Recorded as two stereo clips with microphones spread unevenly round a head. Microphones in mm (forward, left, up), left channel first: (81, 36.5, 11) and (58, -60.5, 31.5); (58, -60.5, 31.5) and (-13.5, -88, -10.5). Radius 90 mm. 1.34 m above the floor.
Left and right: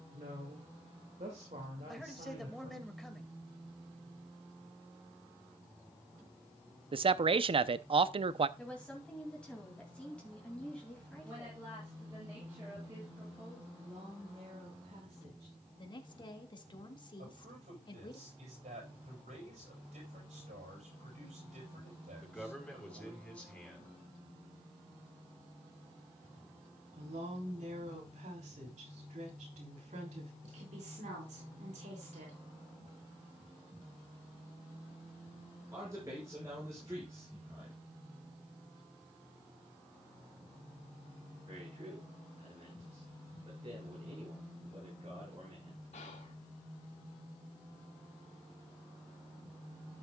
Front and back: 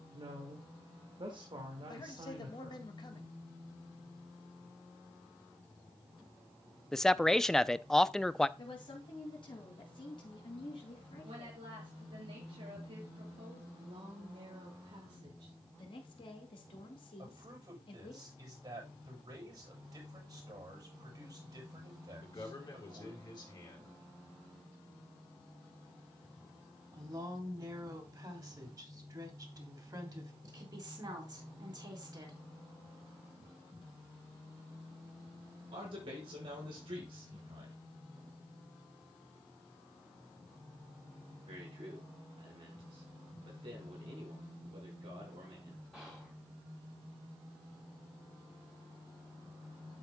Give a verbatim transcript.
No, that's fine. I, I heard him say that more men were coming. The separation of it often requires... There was something in the tone that seemed to me unusually frightful. When at last the nature of his proposal... Long, narrow passage. The next day, the storm ceased. A proof of this is that the rays of different stars produce different effects. The government was in his hand. A long, narrow passage stretched in front of... It could be smelt and tasted. Our debates are now in the streets, right? Very true, Admetus. But then would anyone, whether god or man,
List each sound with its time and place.
0.1 s a woman speaking: 150° right, 1.9 m
1.9 s a man speaking: 10° right, 2 m
6.9 s a man speaking: 70° right, 0.6 m
8.6 s a woman speaking: straight ahead, 2.5 m
11.2 s a woman speaking: straight behind, 6 m
13.7 s a woman speaking: 160° right, 5 m
15.8 s a woman speaking: 35° left, 1.9 m
17.2 s a man speaking: 130° right, 7.5 m
22.2 s a man speaking: 5° right, 4.5 m
26.9 s a woman speaking: 120° right, 3.5 m
30.4 s a woman speaking: 130° right, 5 m
35.7 s a man speaking: 175° right, 5.5 m
41.5 s a man speaking: 165° right, 6 m
45.9 s whispering: 110° left, 1.6 m